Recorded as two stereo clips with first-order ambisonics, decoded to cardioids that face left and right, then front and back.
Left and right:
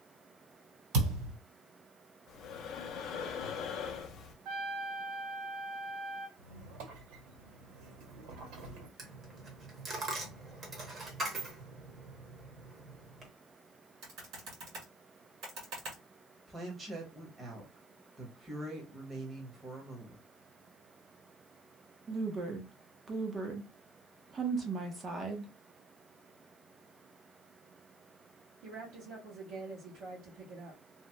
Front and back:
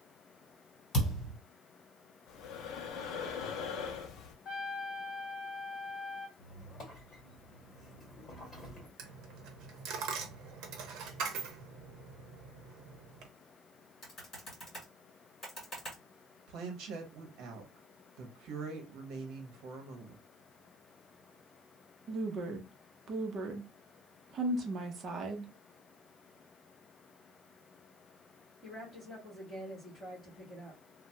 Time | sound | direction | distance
0.9 | a thud | 70° right | 1.6 m
2.3 | breathing | 40° left | 0.5 m
4.5 | a trumpet | 55° right | 1.3 m
6.4 | a squeak | 70° right | 1.5 m
9.0 | a dropped coin | 155° right | 0.8 m
14.0 | typing on a keyboard | 60° right | 1.8 m
16.5 | a woman speaking | 165° right | 0.8 m
22.1 | a woman speaking | 145° right | 0.6 m
28.6 | a woman speaking | 70° right | 1.4 m